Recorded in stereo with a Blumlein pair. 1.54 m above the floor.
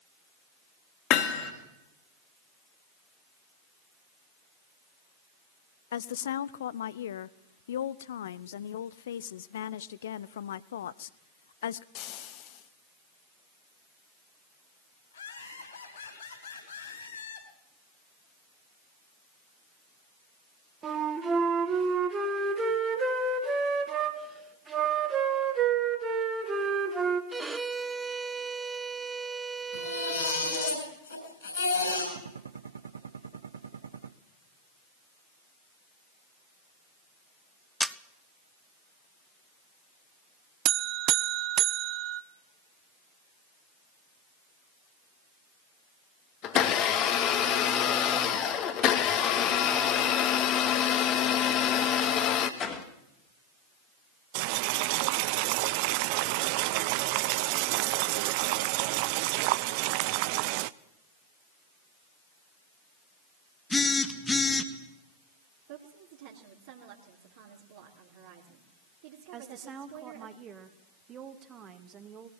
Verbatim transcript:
As the sound caught my ear, the old times and the old faces vanished again from my thoughts, as... As the sound caught my ear, the old times and the old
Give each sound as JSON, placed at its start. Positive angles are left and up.
{"t": 1.1, "sound": "hammering", "azimuth_deg": 35, "distance_m": 3.0}
{"t": 5.9, "sound": "a woman speaking", "azimuth_deg": 60, "distance_m": 0.7}
{"t": 11.9, "sound": "frying", "azimuth_deg": 40, "distance_m": 2.0}
{"t": 15.1, "sound": "laughter", "azimuth_deg": 70, "distance_m": 7.0}
{"t": 20.8, "sound": "a flute", "azimuth_deg": -20, "distance_m": 2.5}
{"t": 27.3, "sound": "a violin", "azimuth_deg": -15, "distance_m": 0.9}
{"t": 29.7, "sound": "a baby crying", "azimuth_deg": 70, "distance_m": 7.5}
{"t": 32.1, "sound": "a gunshot", "azimuth_deg": -70, "distance_m": 0.8}
{"t": 37.8, "sound": "a camera shutter", "azimuth_deg": 5, "distance_m": 0.7}
{"t": 40.6, "sound": "a buzzer", "azimuth_deg": -35, "distance_m": 0.8}
{"t": 46.4, "sound": "a blender", "azimuth_deg": 35, "distance_m": 2.0}
{"t": 52.6, "sound": "a door slam", "azimuth_deg": 25, "distance_m": 2.5}
{"t": 54.4, "sound": "boiling", "azimuth_deg": -45, "distance_m": 0.7}
{"t": 63.7, "sound": "a phone buzzing", "azimuth_deg": 15, "distance_m": 1.6}
{"t": 65.7, "sound": "a woman speaking", "azimuth_deg": -50, "distance_m": 3.0}
{"t": 69.3, "sound": "a woman speaking", "azimuth_deg": -25, "distance_m": 2.5}